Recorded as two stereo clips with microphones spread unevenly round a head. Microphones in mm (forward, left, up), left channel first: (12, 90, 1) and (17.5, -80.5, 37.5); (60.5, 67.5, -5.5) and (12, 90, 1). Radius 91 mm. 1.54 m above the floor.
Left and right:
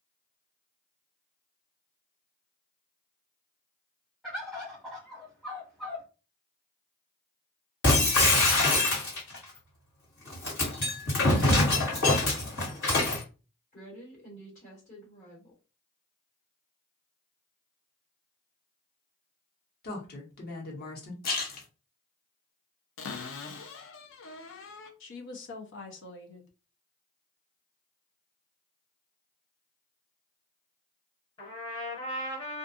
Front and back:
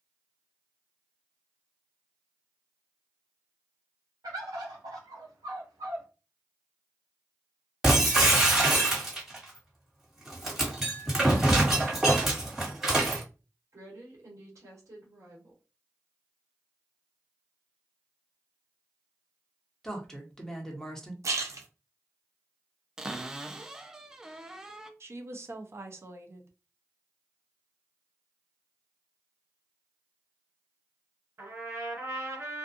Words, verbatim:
Dreaded and detested rival. Doctor, demanded Marston. She was self-isolated.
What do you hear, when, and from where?
4.2 s a bird: straight behind, 0.9 m
7.8 s breaking glass: 80° left, 2.0 m
13.7 s a woman speaking: 140° left, 1.4 m
19.8 s a woman speaking: 55° left, 1.1 m
21.2 s a splash: 135° left, 0.7 m
23.0 s a cupboard door: 85° left, 0.5 m
25.0 s a woman speaking: 115° left, 0.7 m
31.4 s a trumpet: 160° left, 1.9 m